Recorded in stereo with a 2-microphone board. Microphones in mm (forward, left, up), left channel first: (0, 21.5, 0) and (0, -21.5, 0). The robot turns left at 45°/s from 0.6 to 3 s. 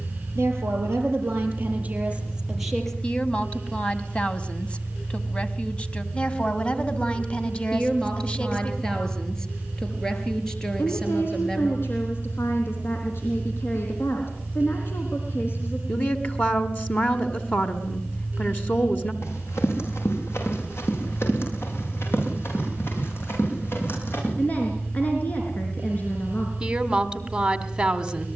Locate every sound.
0.3 s a woman speaking: 80° right, 6.5 m; by 2.9 s 175° left, 6.5 m
3.0 s a woman speaking: 25° left (ahead or behind), 1.9 m
6.1 s a woman speaking: 35° left (ahead or behind), 2.5 m
7.7 s a woman speaking: 10° left (ahead or behind), 5 m
10.8 s a woman speaking: 60° left (ahead or behind), 3.5 m
15.9 s a woman speaking: 45° left (ahead or behind), 1.7 m
19.2 s running footsteps: 80° left, 8 m; by 24.3 s 60° left (ahead or behind), 13.5 m
24.4 s a woman speaking: 35° left (ahead or behind), 4 m
26.6 s a woman speaking: 20° right (ahead or behind), 2 m